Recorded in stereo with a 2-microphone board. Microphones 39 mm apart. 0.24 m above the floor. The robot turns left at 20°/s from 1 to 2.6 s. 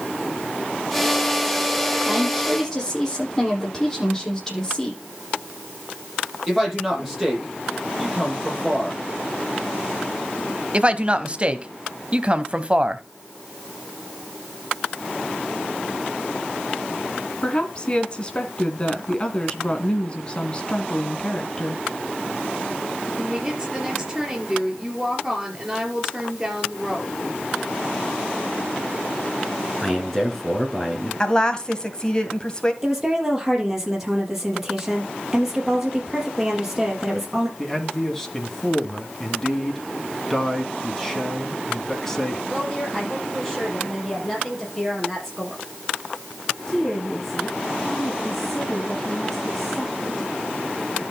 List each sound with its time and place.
2.1 s a woman speaking: centre (ahead or behind), 8.5 m; by 5.0 s 15° left (ahead or behind), 8.5 m
6.5 s a man speaking: centre (ahead or behind), 8.5 m
10.7 s a man speaking: 30° right (ahead or behind), 1.1 m
17.4 s a woman speaking: 25° left (ahead or behind), 2 m
23.2 s a woman speaking: 15° right (ahead or behind), 6 m
29.8 s a man speaking: 5° left (ahead or behind), 3 m
31.2 s a woman speaking: 20° left (ahead or behind), 1.7 m
32.8 s a woman speaking: 5° right (ahead or behind), 5.5 m
37.6 s a man speaking: 10° left (ahead or behind), 1.6 m
42.5 s a woman speaking: 10° left (ahead or behind), 8 m
46.7 s a woman speaking: 10° left (ahead or behind), 2 m